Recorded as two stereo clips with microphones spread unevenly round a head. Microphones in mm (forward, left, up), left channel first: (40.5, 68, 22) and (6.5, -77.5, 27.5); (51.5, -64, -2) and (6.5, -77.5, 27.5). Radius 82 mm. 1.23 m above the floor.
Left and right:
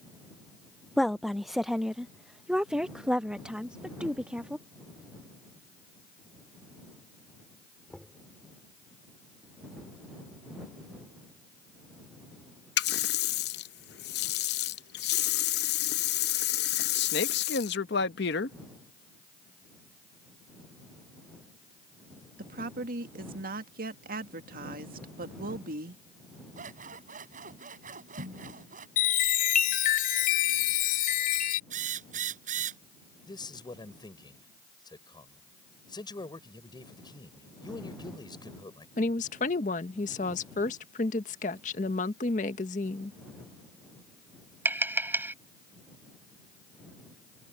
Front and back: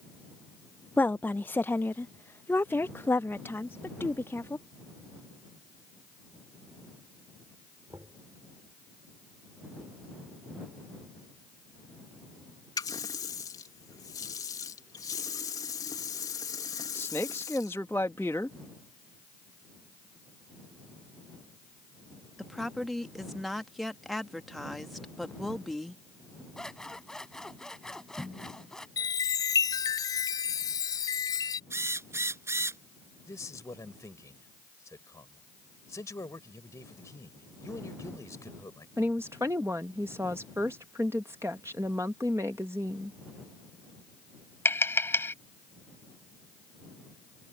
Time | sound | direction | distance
1.0 | a woman speaking | 10° right | ?
7.9 | knocking | 165° left | ?
12.8 | a running tap | 70° left | ?
16.9 | a man speaking | 80° left | ?
22.4 | a woman speaking | 75° right | ?
26.6 | scissors | 70° right | ?
29.0 | a chime | 55° left | ?
31.7 | a drill | 150° right | ?
33.3 | a man speaking | 15° left | ?
39.0 | a woman speaking | 120° left | ?
44.6 | tapping | 25° right | ?